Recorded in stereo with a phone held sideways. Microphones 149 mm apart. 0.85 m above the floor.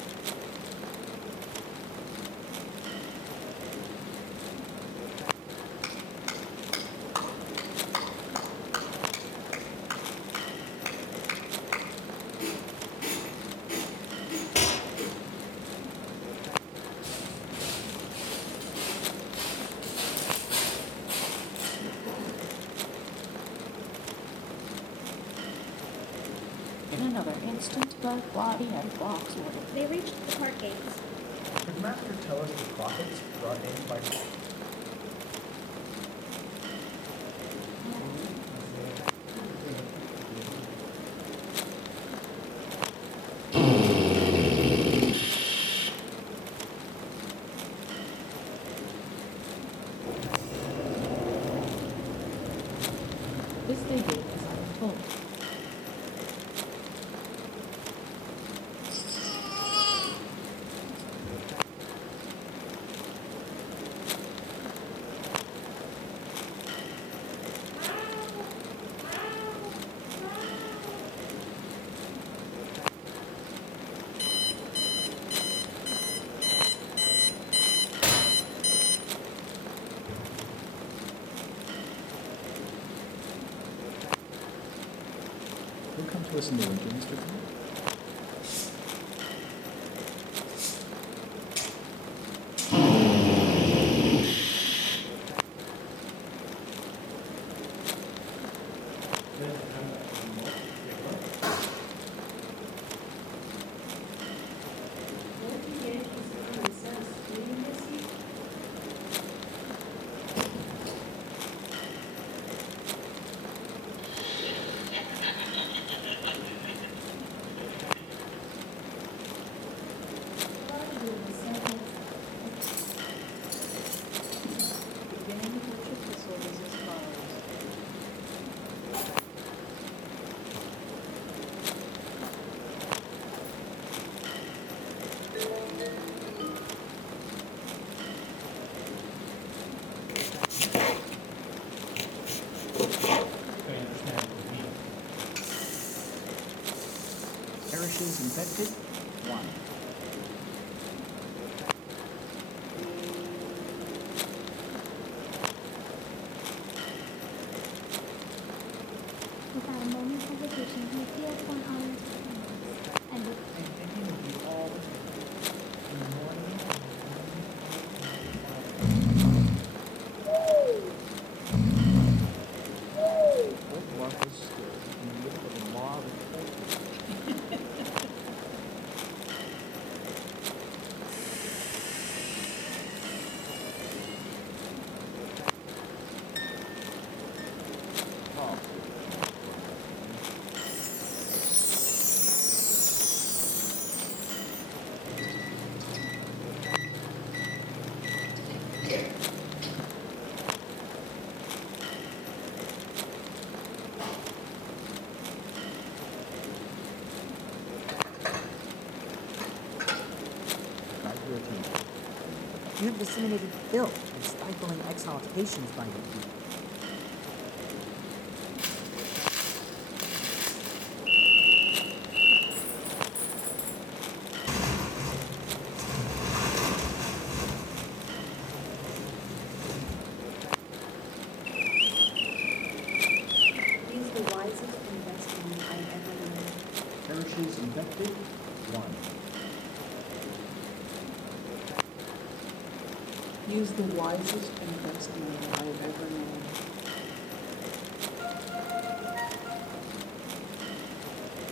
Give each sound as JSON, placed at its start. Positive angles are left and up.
{"t": 5.8, "sound": "a clap", "side_deg": -20, "distance_m": 4.0}
{"t": 12.4, "sound": "a rattle", "side_deg": 80, "distance_m": 8.0}
{"t": 14.6, "sound": "a gunshot", "side_deg": 50, "distance_m": 0.8}
{"t": 17.0, "sound": "footsteps", "side_deg": 35, "distance_m": 7.5}
{"t": 21.8, "sound": "throat clearing", "side_deg": 80, "distance_m": 7.0}
{"t": 26.9, "sound": "a woman speaking", "side_deg": 30, "distance_m": 1.2}
{"t": 29.7, "sound": "a woman speaking", "side_deg": 50, "distance_m": 1.3}
{"t": 31.5, "sound": "a man speaking", "side_deg": 5, "distance_m": 3.5}
{"t": 34.1, "sound": "breaking glass", "side_deg": 70, "distance_m": 6.0}
{"t": 37.8, "sound": "a woman speaking", "side_deg": 85, "distance_m": 8.5}
{"t": 43.5, "sound": "a drill", "side_deg": -40, "distance_m": 2.5}
{"t": 50.0, "sound": "a sliding door", "side_deg": 20, "distance_m": 6.5}
{"t": 53.7, "sound": "a woman speaking", "side_deg": 40, "distance_m": 1.3}
{"t": 58.9, "sound": "a baby crying", "side_deg": 35, "distance_m": 1.4}
{"t": 61.1, "sound": "breathing", "side_deg": -10, "distance_m": 2.5}
{"t": 67.7, "sound": "a cat meowing", "side_deg": 30, "distance_m": 4.5}
{"t": 74.2, "sound": "an alarm clock", "side_deg": 60, "distance_m": 0.9}
{"t": 78.0, "sound": "a gunshot", "side_deg": -10, "distance_m": 1.8}
{"t": 80.1, "sound": "an explosion", "side_deg": 85, "distance_m": 6.5}
{"t": 86.0, "sound": "a man speaking", "side_deg": 35, "distance_m": 1.3}
{"t": 88.4, "sound": "tearing paper", "side_deg": 30, "distance_m": 7.5}
{"t": 92.7, "sound": "a drill", "side_deg": 30, "distance_m": 8.0}
{"t": 99.4, "sound": "hammering", "side_deg": 65, "distance_m": 9.5}
{"t": 101.4, "sound": "a gunshot", "side_deg": 25, "distance_m": 2.0}
{"t": 105.4, "sound": "a woman speaking", "side_deg": 75, "distance_m": 3.5}
{"t": 110.4, "sound": "a squeak", "side_deg": 75, "distance_m": 8.0}
{"t": 114.0, "sound": "laughter", "side_deg": 55, "distance_m": 3.0}
{"t": 120.6, "sound": "a woman speaking", "side_deg": 40, "distance_m": 4.5}
{"t": 122.6, "sound": "cutlery clinking", "side_deg": 85, "distance_m": 4.0}
{"t": 125.0, "sound": "a woman speaking", "side_deg": 20, "distance_m": 2.0}
{"t": 128.7, "sound": "cutlery clinking", "side_deg": 40, "distance_m": 1.1}
{"t": 135.2, "sound": "a ringtone", "side_deg": -70, "distance_m": 1.0}
{"t": 140.1, "sound": "chopping", "side_deg": 45, "distance_m": 0.6}
{"t": 143.5, "sound": "a man speaking", "side_deg": 25, "distance_m": 4.5}
{"t": 145.3, "sound": "a running tap", "side_deg": 0, "distance_m": 4.0}
{"t": 147.7, "sound": "a man speaking", "side_deg": -20, "distance_m": 0.9}
{"t": 152.8, "sound": "a guitar", "side_deg": 85, "distance_m": 8.0}
{"t": 159.5, "sound": "a woman speaking", "side_deg": 30, "distance_m": 1.0}
{"t": 163.5, "sound": "a woman speaking", "side_deg": -75, "distance_m": 1.4}
{"t": 168.2, "sound": "snoring", "side_deg": 20, "distance_m": 0.5}
{"t": 173.7, "sound": "a man speaking", "side_deg": -35, "distance_m": 0.7}
{"t": 176.9, "sound": "a giggle", "side_deg": -50, "distance_m": 1.5}
{"t": 181.1, "sound": "a squeak", "side_deg": 55, "distance_m": 8.0}
{"t": 186.3, "sound": "a clink", "side_deg": -20, "distance_m": 2.0}
{"t": 188.2, "sound": "a man speaking", "side_deg": 50, "distance_m": 0.6}
{"t": 190.6, "sound": "a chime", "side_deg": 20, "distance_m": 4.0}
{"t": 195.0, "sound": "a microwave", "side_deg": 75, "distance_m": 2.5}
{"t": 198.8, "sound": "a man speaking", "side_deg": 45, "distance_m": 9.5}
{"t": 204.0, "sound": "a pop", "side_deg": 15, "distance_m": 6.0}
{"t": 207.9, "sound": "dishes clattering", "side_deg": -20, "distance_m": 2.5}
{"t": 210.9, "sound": "a man speaking", "side_deg": -25, "distance_m": 0.9}
{"t": 212.8, "sound": "a man speaking", "side_deg": -20, "distance_m": 0.5}
{"t": 218.6, "sound": "crumpling", "side_deg": -10, "distance_m": 2.0}
{"t": 221.1, "sound": "a fire alarm", "side_deg": 50, "distance_m": 7.5}
{"t": 222.5, "sound": "a dropped coin", "side_deg": 20, "distance_m": 7.0}
{"t": 224.5, "sound": "tearing paper", "side_deg": -20, "distance_m": 3.5}
{"t": 231.5, "sound": "a bird", "side_deg": 65, "distance_m": 0.5}
{"t": 233.9, "sound": "a woman speaking", "side_deg": -15, "distance_m": 2.0}
{"t": 237.1, "sound": "a man speaking", "side_deg": -30, "distance_m": 1.6}
{"t": 243.5, "sound": "a woman speaking", "side_deg": 35, "distance_m": 1.4}
{"t": 248.2, "sound": "a violin", "side_deg": -20, "distance_m": 2.5}